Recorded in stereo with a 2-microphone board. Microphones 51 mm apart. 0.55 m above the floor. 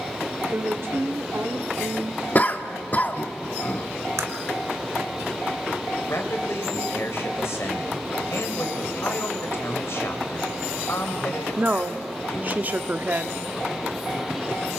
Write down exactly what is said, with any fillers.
Rapidly, the airship ascended, and when it was high over the town of Shopton, Tom headed... No, she shook her head.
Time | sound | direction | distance
0.5 | a woman speaking | 50° right (ahead or behind) | 1.1 m
2.4 | a cough | 35° left (ahead or behind) | 1.0 m
4.2 | a crack | 65° right (ahead or behind) | 2 m
6.1 | a man speaking | 55° left (ahead or behind) | 3 m
11.6 | a woman speaking | 35° right (ahead or behind) | 0.9 m